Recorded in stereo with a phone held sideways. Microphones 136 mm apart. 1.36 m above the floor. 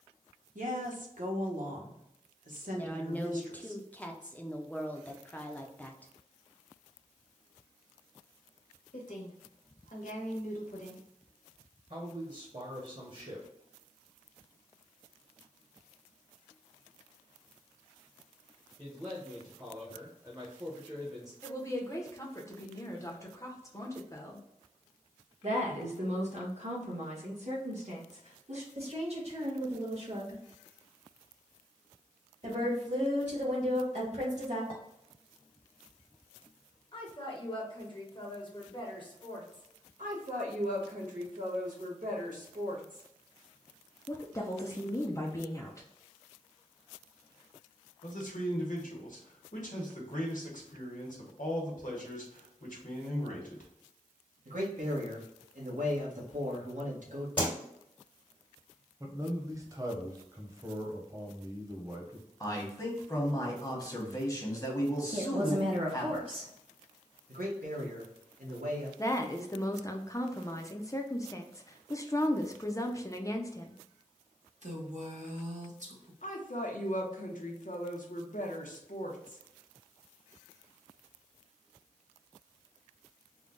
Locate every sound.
0.6 s a woman speaking: 75° right (ahead or behind), 0.9 m
2.8 s a woman speaking: 10° left (ahead or behind), 0.6 m
8.9 s a woman speaking: 70° left (ahead or behind), 1.2 m
11.9 s a man speaking: 45° right (ahead or behind), 0.9 m
18.8 s a man speaking: 25° right (ahead or behind), 1.0 m
21.4 s a woman speaking: 20° left (ahead or behind), 0.9 m
25.4 s a woman speaking: 55° right (ahead or behind), 1.3 m
28.8 s a woman speaking: 50° right (ahead or behind), 1.6 m
32.4 s a woman speaking: 55° right (ahead or behind), 1.9 m
34.7 s a clink: 75° left (ahead or behind), 1.4 m
36.9 s a woman speaking: 35° left (ahead or behind), 1.2 m
40.0 s a woman speaking: 85° right, 1.6 m
44.1 s a woman speaking: 20° left (ahead or behind), 0.5 m
48.0 s a man speaking: 75° left (ahead or behind), 1.3 m
54.5 s a man speaking: 70° right (ahead or behind), 1.3 m
57.4 s a whoosh: 35° left (ahead or behind), 1.6 m
59.0 s a man speaking: 25° right (ahead or behind), 0.9 m
62.4 s a man speaking: 25° left (ahead or behind), 1.2 m
65.1 s a woman speaking: 40° right (ahead or behind), 0.8 m
67.3 s a man speaking: 85° right, 1.2 m
69.0 s a woman speaking: 25° left (ahead or behind), 0.5 m
74.6 s a woman speaking: 60° right (ahead or behind), 1.2 m
76.2 s a woman speaking: 70° left (ahead or behind), 0.8 m